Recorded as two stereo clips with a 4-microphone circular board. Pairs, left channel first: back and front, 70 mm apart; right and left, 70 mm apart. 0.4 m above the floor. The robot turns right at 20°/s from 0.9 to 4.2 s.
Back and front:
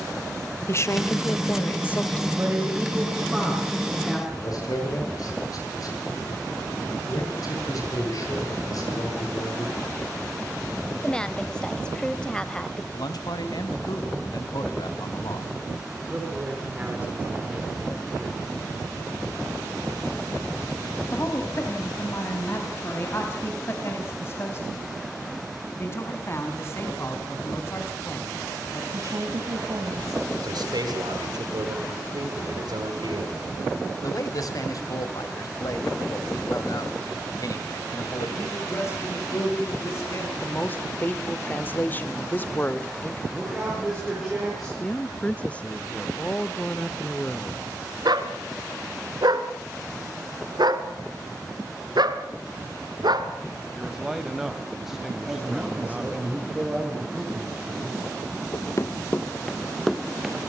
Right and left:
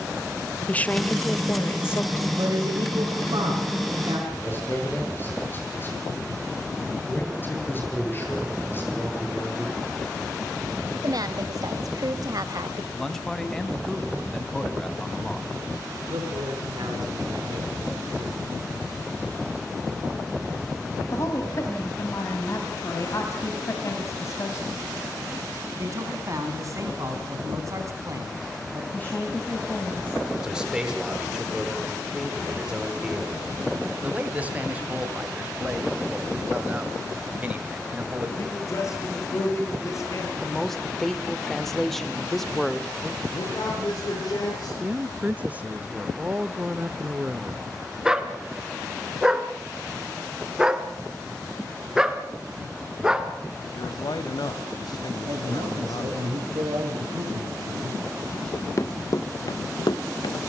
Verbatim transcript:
He shrank into a corner sulkily. What did you do for Bob? Vice President? Rick kept his hair short and said walking around. The man Bickerstaff proved to have had his lunch party and the food had been photographed on the lawn. Look where now the whole equipment in the modern laboratory ought to be put at its disposal. They took the found the same vault of Mozart's play, but he shrank into a corner. The same vault should go to complete and current year. The way the Spanish bullfighters played the bull is well known. Anything can avoid it. Just including this the most faithful translation of this word. Look out, Mister Jackson. The young princesses were all drawn up in a row. You're light enough.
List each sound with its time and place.
0.7 s a woman speaking: 155° right, 1.5 m; by 2.2 s 125° right, 1.5 m
2.4 s a man speaking: 60° left, 6.5 m; by 4.2 s 95° left, 6.5 m
4.3 s a man speaking: 150° right, 8.5 m
10.9 s a woman speaking: 100° left, 1.5 m
12.9 s a man speaking: 175° right, 2.5 m
16.1 s a woman speaking: 70° left, 6 m
21.1 s a woman speaking: 130° right, 3.5 m
25.8 s a man speaking: 130° left, 4 m
28.9 s a woman speaking: 30° right, 3.5 m
30.4 s a man speaking: 10° left, 8.5 m
34.0 s a man speaking: 155° left, 3 m
38.4 s a man speaking: 135° right, 8 m
40.4 s a woman speaking: 170° right, 1.5 m
43.3 s a man speaking: 85° right, 9.5 m
44.8 s a woman speaking: 130° left, 0.8 m
48.0 s a dog barking: 10° left, 1.8 m
53.7 s a man speaking: 85° right, 1.8 m
55.2 s a man speaking: 70° left, 3.5 m
58.5 s running footsteps: 145° right, 1.5 m; by 60.4 s 80° right, 1.8 m